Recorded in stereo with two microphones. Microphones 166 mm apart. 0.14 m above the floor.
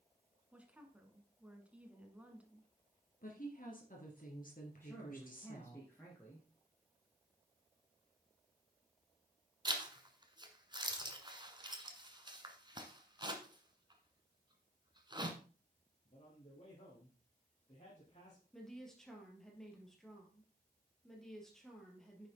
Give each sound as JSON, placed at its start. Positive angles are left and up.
{"t": 0.5, "sound": "a woman speaking", "side_deg": -10, "distance_m": 1.7}
{"t": 3.2, "sound": "a woman speaking", "side_deg": 55, "distance_m": 2.5}
{"t": 4.8, "sound": "a man speaking", "side_deg": 15, "distance_m": 2.5}
{"t": 9.7, "sound": "a zipper", "side_deg": -25, "distance_m": 1.5}
{"t": 16.1, "sound": "a man speaking", "side_deg": 45, "distance_m": 3.5}
{"t": 18.5, "sound": "a woman speaking", "side_deg": 5, "distance_m": 2.5}